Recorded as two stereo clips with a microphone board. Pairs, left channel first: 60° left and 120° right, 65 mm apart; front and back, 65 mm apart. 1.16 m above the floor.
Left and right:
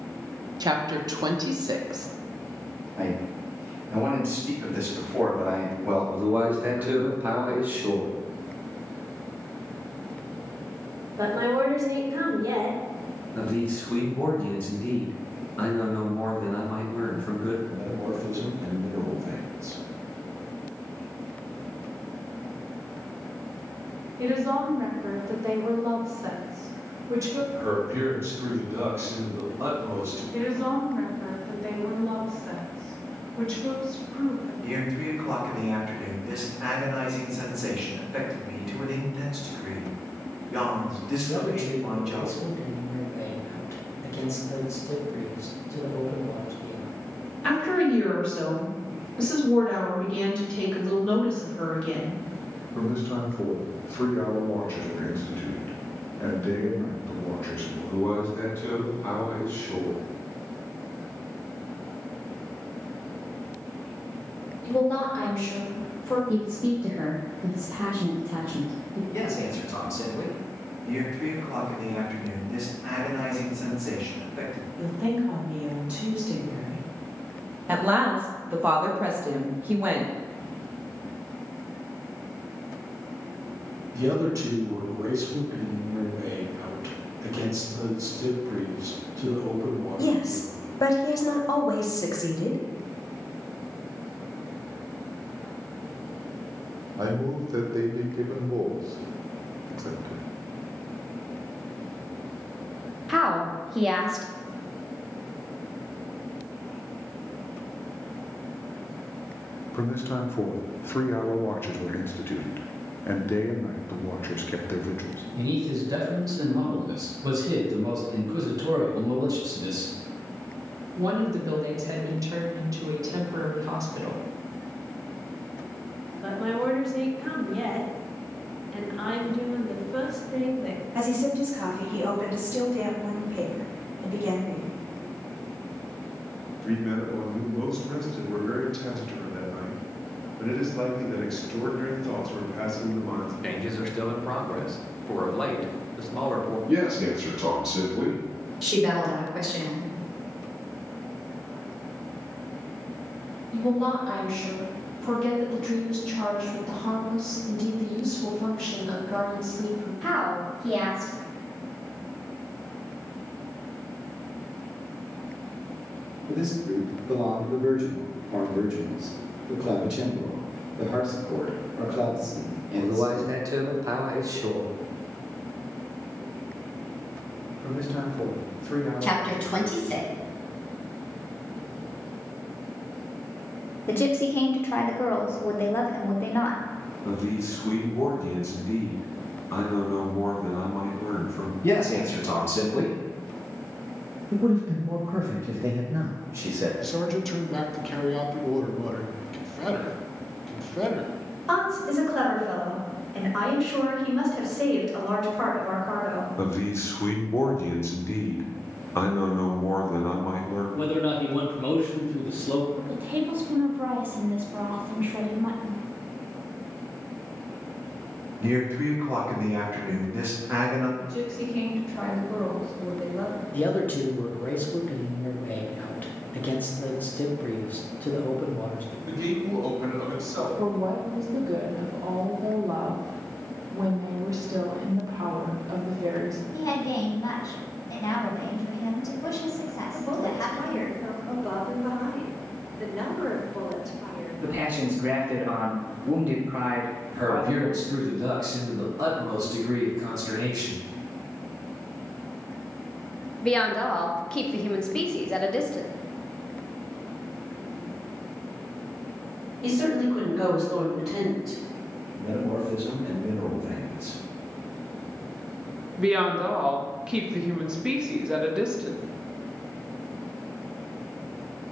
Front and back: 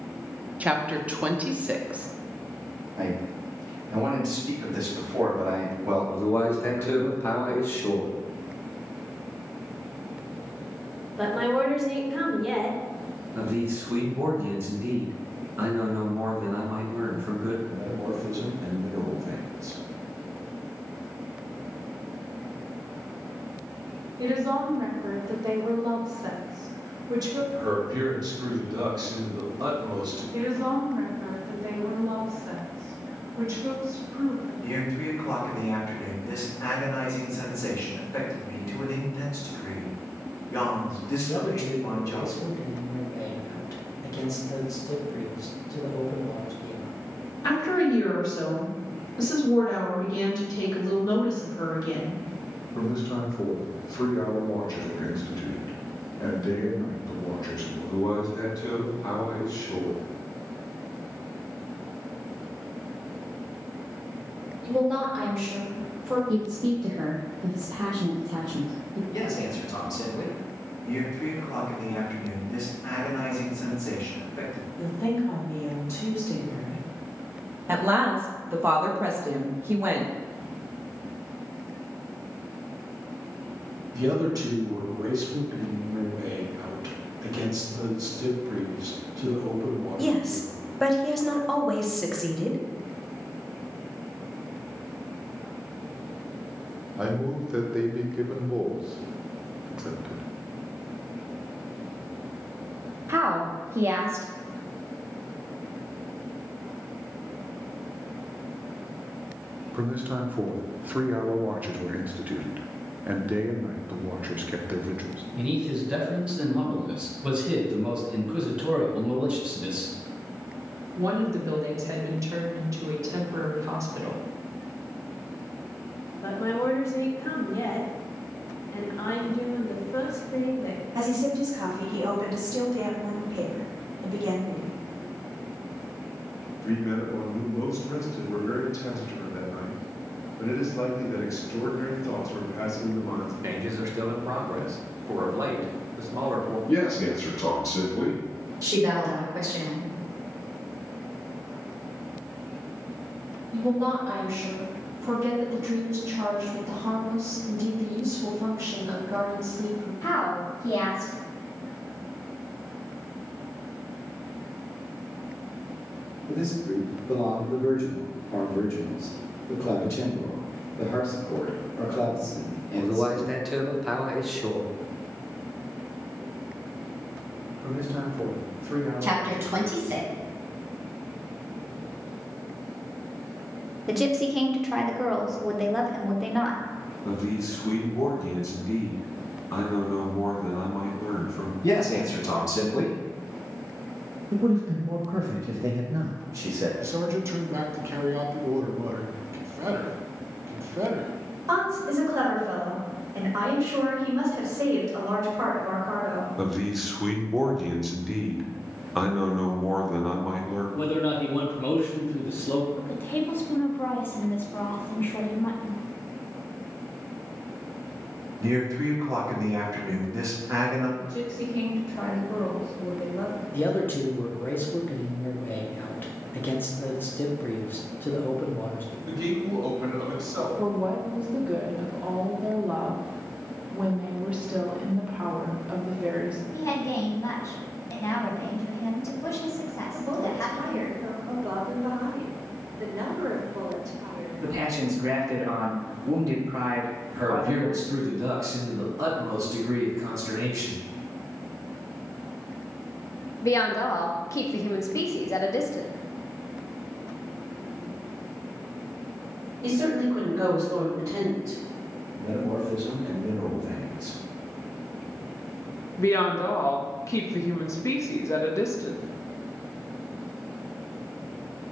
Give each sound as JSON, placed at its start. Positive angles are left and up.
{"t": 0.6, "sound": "a woman speaking", "azimuth_deg": -110, "distance_m": 0.5}
{"t": 3.0, "sound": "a man speaking", "azimuth_deg": 180, "distance_m": 1.7}
{"t": 6.1, "sound": "a man speaking", "azimuth_deg": -55, "distance_m": 0.8}
{"t": 11.2, "sound": "a woman speaking", "azimuth_deg": -95, "distance_m": 0.9}
{"t": 13.3, "sound": "a man speaking", "azimuth_deg": 130, "distance_m": 1.4}
{"t": 17.7, "sound": "a man speaking", "azimuth_deg": -155, "distance_m": 0.9}
{"t": 24.2, "sound": "a woman speaking", "azimuth_deg": -160, "distance_m": 1.0}
{"t": 27.5, "sound": "a man speaking", "azimuth_deg": -170, "distance_m": 1.1}
{"t": 30.3, "sound": "a woman speaking", "azimuth_deg": 140, "distance_m": 1.9}
{"t": 34.6, "sound": "a man speaking", "azimuth_deg": -35, "distance_m": 1.5}
{"t": 41.2, "sound": "a man speaking", "azimuth_deg": 20, "distance_m": 1.1}
{"t": 47.4, "sound": "a woman speaking", "azimuth_deg": -15, "distance_m": 1.3}
{"t": 52.8, "sound": "a man speaking", "azimuth_deg": 0, "distance_m": 1.3}
{"t": 57.8, "sound": "a man speaking", "azimuth_deg": 0, "distance_m": 1.7}
{"t": 64.6, "sound": "a woman speaking", "azimuth_deg": 125, "distance_m": 0.8}
{"t": 66.3, "sound": "a woman speaking", "azimuth_deg": 175, "distance_m": 0.7}
{"t": 69.1, "sound": "a man speaking", "azimuth_deg": 10, "distance_m": 1.4}
{"t": 70.8, "sound": "a man speaking", "azimuth_deg": -35, "distance_m": 1.5}
{"t": 74.8, "sound": "a woman speaking", "azimuth_deg": -50, "distance_m": 1.6}
{"t": 77.7, "sound": "a woman speaking", "azimuth_deg": -160, "distance_m": 0.6}
{"t": 83.9, "sound": "a man speaking", "azimuth_deg": -160, "distance_m": 1.4}
{"t": 90.0, "sound": "a woman speaking", "azimuth_deg": 85, "distance_m": 0.7}
{"t": 97.0, "sound": "a man speaking", "azimuth_deg": -100, "distance_m": 0.7}
{"t": 103.1, "sound": "a woman speaking", "azimuth_deg": 155, "distance_m": 0.6}
{"t": 109.7, "sound": "a man speaking", "azimuth_deg": 115, "distance_m": 0.5}
{"t": 115.4, "sound": "a man speaking", "azimuth_deg": -105, "distance_m": 1.0}
{"t": 121.0, "sound": "a woman speaking", "azimuth_deg": -150, "distance_m": 0.8}
{"t": 126.2, "sound": "a woman speaking", "azimuth_deg": -30, "distance_m": 0.8}
{"t": 130.9, "sound": "a woman speaking", "azimuth_deg": 180, "distance_m": 1.3}
{"t": 136.6, "sound": "a man speaking", "azimuth_deg": -20, "distance_m": 0.9}
{"t": 143.4, "sound": "a man speaking", "azimuth_deg": 140, "distance_m": 0.7}
{"t": 146.7, "sound": "a man speaking", "azimuth_deg": -40, "distance_m": 0.9}
{"t": 148.6, "sound": "a woman speaking", "azimuth_deg": 155, "distance_m": 1.5}
{"t": 153.5, "sound": "a woman speaking", "azimuth_deg": 140, "distance_m": 1.5}
{"t": 160.0, "sound": "a woman speaking", "azimuth_deg": -25, "distance_m": 1.4}
{"t": 166.3, "sound": "a man speaking", "azimuth_deg": -40, "distance_m": 1.3}
{"t": 172.8, "sound": "a man speaking", "azimuth_deg": -95, "distance_m": 0.7}
{"t": 177.6, "sound": "a man speaking", "azimuth_deg": 130, "distance_m": 1.0}
{"t": 179.0, "sound": "a woman speaking", "azimuth_deg": 135, "distance_m": 1.4}
{"t": 183.9, "sound": "a woman speaking", "azimuth_deg": 95, "distance_m": 0.6}
{"t": 187.1, "sound": "a man speaking", "azimuth_deg": 20, "distance_m": 1.2}
{"t": 191.6, "sound": "a man speaking", "azimuth_deg": 15, "distance_m": 1.3}
{"t": 194.3, "sound": "a man speaking", "azimuth_deg": -160, "distance_m": 0.5}
{"t": 196.8, "sound": "a man speaking", "azimuth_deg": 145, "distance_m": 0.6}
{"t": 201.5, "sound": "a woman speaking", "azimuth_deg": 150, "distance_m": 1.6}
{"t": 206.4, "sound": "a man speaking", "azimuth_deg": 90, "distance_m": 0.6}
{"t": 210.8, "sound": "a man speaking", "azimuth_deg": 20, "distance_m": 0.5}
{"t": 212.8, "sound": "a woman speaking", "azimuth_deg": -60, "distance_m": 0.7}
{"t": 218.4, "sound": "a man speaking", "azimuth_deg": -170, "distance_m": 1.1}
{"t": 221.0, "sound": "a woman speaking", "azimuth_deg": -20, "distance_m": 1.9}
{"t": 223.5, "sound": "a man speaking", "azimuth_deg": 20, "distance_m": 0.5}
{"t": 229.1, "sound": "a man speaking", "azimuth_deg": -160, "distance_m": 1.3}
{"t": 230.6, "sound": "a woman speaking", "azimuth_deg": -110, "distance_m": 0.7}
{"t": 236.5, "sound": "a woman speaking", "azimuth_deg": 35, "distance_m": 0.9}
{"t": 239.9, "sound": "a woman speaking", "azimuth_deg": 150, "distance_m": 1.3}
{"t": 244.4, "sound": "a man speaking", "azimuth_deg": -175, "distance_m": 1.1}
{"t": 247.1, "sound": "a man speaking", "azimuth_deg": -150, "distance_m": 1.3}
{"t": 253.4, "sound": "a woman speaking", "azimuth_deg": -15, "distance_m": 0.6}
{"t": 259.6, "sound": "a woman speaking", "azimuth_deg": 155, "distance_m": 1.8}
{"t": 262.1, "sound": "a man speaking", "azimuth_deg": -170, "distance_m": 1.5}
{"t": 266.0, "sound": "a woman speaking", "azimuth_deg": -45, "distance_m": 0.6}